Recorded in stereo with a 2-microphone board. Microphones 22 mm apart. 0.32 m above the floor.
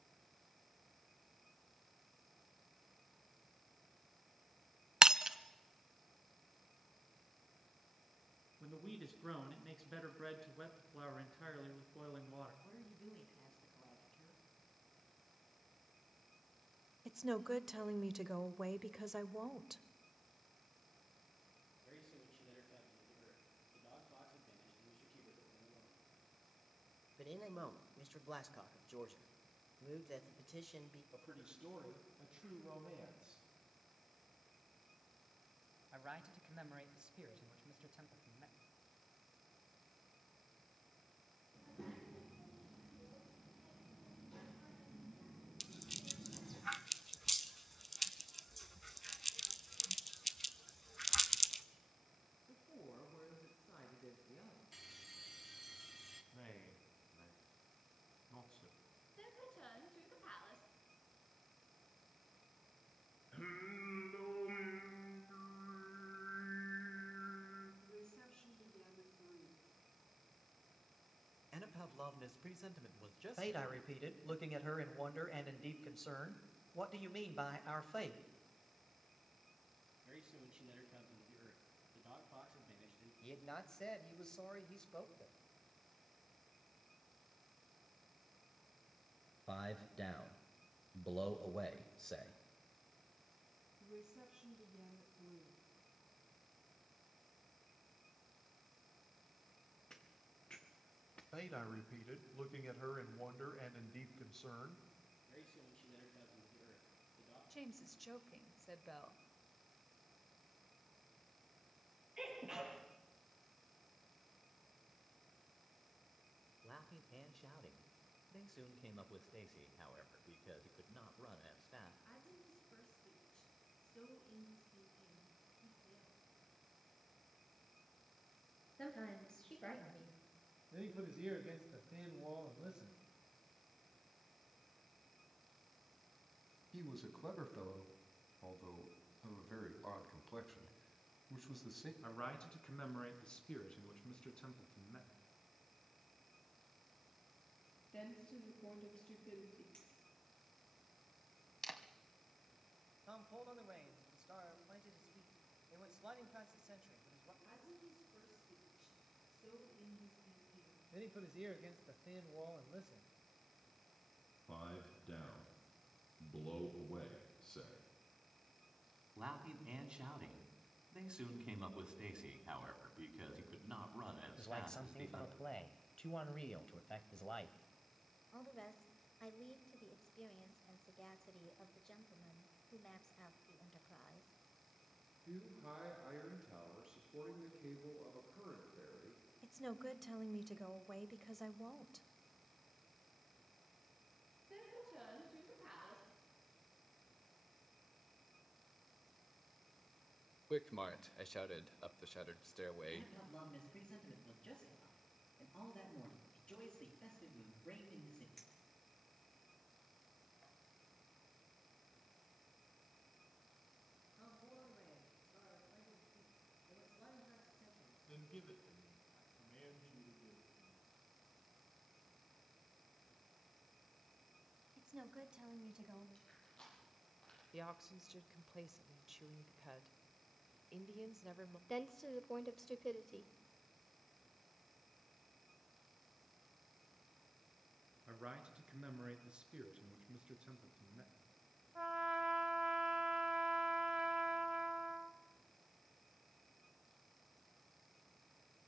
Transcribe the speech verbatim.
When the wheat is grown, it makes better bread to wet the flour entirely with boiling water. What are you doing? Asked the coadjutor. It's no good telling me to go away because I won't. Very soon she led her family into the herd. The dog Fox had vanished and Mister T-Bird had been alone. But in a moment, Mister Glasscock of Georgia moved that the petition be a pretty story, a true romance. I write it to commemorate the spirit in which Mister Templeton met me. The four were as excited as the others. Nay, nay, not so. Then return to the palace. The reception began at three. Anna Pavlovna's presentiment was just... Fate, I repeated, looking at her in wonder and in deep concern. What do you mean by our fate? Very soon she led her cubs into the earth. The dog Fox had vanished and... He had not said he was sorry he spoke them. Five down. Blow away, say. The reception began at three. Fate, I repeated, looking at her in wonder and in deep concern. Very soon she led her cubs into the earth. The dog... James is choking, said Belle. Laughing and shouting. They soon came up with Stacy, however, because he could not run as fast. As in his first speech, so in his speaking, he failed. Sometimes she frightened me. Then he put his ear against the thin wall and listened. He was a clever fellow, although of a very odd complexion, which was the same... I write it to commemorate the spirit in which Mister Templeton met me. Thence to the point of stupidity. Tom pulled on the reins and the star planted his feet. They went sliding past the sentry with his... As in his first speech, so in his speaking. Then he put his ear against the thin wall and listened. Five down. Blow away, say. Laughing and shouting. They soon came up with Stacy, however, because he could not run as fast. It was like something from a play, too unreal to affect his life. All the rest I leave to the experience and sagacity of the gentleman who maps out the enterprise. Two high iron towers supporting the cable of a current ferry. It's no good telling me to go away because I won't. Then return to the palace. Quick, Mart, I shouted up the shattered stairway. Anna Pavlovna's presentiment was just arrived, and all that morning a joyously festive mood reigned in the city. Tom pulled on the reins, the star planted his feet. They went sliding past the sentry. Then give it to me. I command you to give it to me. It's no good telling me to go. The oxen stood complacently chewing the cud. Indians never... Thence to the point of stupidity. I write to commemorate the spirit in which Mister Templeton met me.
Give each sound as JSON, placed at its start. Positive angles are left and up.
{"t": 5.0, "sound": "breaking glass", "side_deg": -35, "distance_m": 0.6}
{"t": 8.6, "sound": "a man speaking", "side_deg": 5, "distance_m": 3.5}
{"t": 12.6, "sound": "a woman speaking", "side_deg": 45, "distance_m": 3.0}
{"t": 17.1, "sound": "a woman speaking", "side_deg": -15, "distance_m": 0.9}
{"t": 21.8, "sound": "a man speaking", "side_deg": 35, "distance_m": 7.5}
{"t": 27.2, "sound": "a man speaking", "side_deg": -5, "distance_m": 1.3}
{"t": 31.1, "sound": "a man speaking", "side_deg": -50, "distance_m": 8.0}
{"t": 35.9, "sound": "a man speaking", "side_deg": -55, "distance_m": 1.6}
{"t": 41.5, "sound": "a child speaking", "side_deg": 20, "distance_m": 7.0}
{"t": 45.6, "sound": "a rattle", "side_deg": 5, "distance_m": 0.6}
{"t": 52.5, "sound": "a woman speaking", "side_deg": 70, "distance_m": 4.0}
{"t": 54.7, "sound": "a bell", "side_deg": -5, "distance_m": 2.0}
{"t": 56.3, "sound": "a man speaking", "side_deg": 50, "distance_m": 2.5}
{"t": 59.2, "sound": "a woman speaking", "side_deg": 60, "distance_m": 3.5}
{"t": 63.3, "sound": "singing", "side_deg": 75, "distance_m": 3.5}
{"t": 67.8, "sound": "a woman speaking", "side_deg": 50, "distance_m": 4.5}
{"t": 71.5, "sound": "a man speaking", "side_deg": -15, "distance_m": 1.5}
{"t": 73.4, "sound": "a man speaking", "side_deg": 15, "distance_m": 1.8}
{"t": 80.0, "sound": "a man speaking", "side_deg": -60, "distance_m": 2.5}
{"t": 83.2, "sound": "a man speaking", "side_deg": 40, "distance_m": 1.5}
{"t": 89.5, "sound": "a man speaking", "side_deg": 25, "distance_m": 1.2}
{"t": 93.8, "sound": "a woman speaking", "side_deg": -45, "distance_m": 2.0}
{"t": 99.9, "sound": "footsteps", "side_deg": 35, "distance_m": 2.5}
{"t": 101.3, "sound": "a man speaking", "side_deg": 25, "distance_m": 1.4}
{"t": 105.3, "sound": "a man speaking", "side_deg": 80, "distance_m": 5.0}
{"t": 107.5, "sound": "a woman speaking", "side_deg": 5, "distance_m": 1.1}
{"t": 112.2, "sound": "a sneeze", "side_deg": -30, "distance_m": 9.5}
{"t": 116.6, "sound": "a man speaking", "side_deg": 15, "distance_m": 1.4}
{"t": 122.0, "sound": "a woman speaking", "side_deg": 50, "distance_m": 5.0}
{"t": 128.8, "sound": "a woman speaking", "side_deg": 45, "distance_m": 5.0}
{"t": 130.7, "sound": "a man speaking", "side_deg": -55, "distance_m": 1.9}
{"t": 136.7, "sound": "a man speaking", "side_deg": 5, "distance_m": 2.5}
{"t": 142.0, "sound": "a man speaking", "side_deg": 55, "distance_m": 3.0}
{"t": 147.9, "sound": "a woman speaking", "side_deg": 70, "distance_m": 7.0}
{"t": 149.7, "sound": "a clink", "side_deg": 60, "distance_m": 5.0}
{"t": 151.6, "sound": "a camera shutter", "side_deg": 20, "distance_m": 1.6}
{"t": 153.1, "sound": "a man speaking", "side_deg": -45, "distance_m": 2.0}
{"t": 157.4, "sound": "a woman speaking", "side_deg": 5, "distance_m": 7.5}
{"t": 160.9, "sound": "a man speaking", "side_deg": -30, "distance_m": 1.1}
{"t": 164.5, "sound": "a man speaking", "side_deg": 60, "distance_m": 2.5}
{"t": 169.2, "sound": "a man speaking", "side_deg": -50, "distance_m": 3.0}
{"t": 174.3, "sound": "a man speaking", "side_deg": 45, "distance_m": 1.4}
{"t": 178.3, "sound": "a woman speaking", "side_deg": 30, "distance_m": 1.4}
{"t": 185.3, "sound": "a man speaking", "side_deg": -40, "distance_m": 5.0}
{"t": 189.4, "sound": "a woman speaking", "side_deg": 5, "distance_m": 1.0}
{"t": 194.5, "sound": "a woman speaking", "side_deg": -25, "distance_m": 6.0}
{"t": 200.5, "sound": "a man speaking", "side_deg": 15, "distance_m": 0.8}
{"t": 202.9, "sound": "a man speaking", "side_deg": 70, "distance_m": 7.0}
{"t": 208.4, "sound": "a clink", "side_deg": 10, "distance_m": 3.0}
{"t": 214.2, "sound": "a man speaking", "side_deg": 50, "distance_m": 4.5}
{"t": 218.1, "sound": "a man speaking", "side_deg": 50, "distance_m": 3.5}
{"t": 224.8, "sound": "a woman speaking", "side_deg": -55, "distance_m": 2.0}
{"t": 226.2, "sound": "crushing", "side_deg": 60, "distance_m": 8.0}
{"t": 227.5, "sound": "a woman speaking", "side_deg": -15, "distance_m": 0.9}
{"t": 231.7, "sound": "a woman speaking", "side_deg": 15, "distance_m": 0.9}
{"t": 238.1, "sound": "a man speaking", "side_deg": -70, "distance_m": 3.5}
{"t": 241.8, "sound": "a trumpet", "side_deg": -50, "distance_m": 1.3}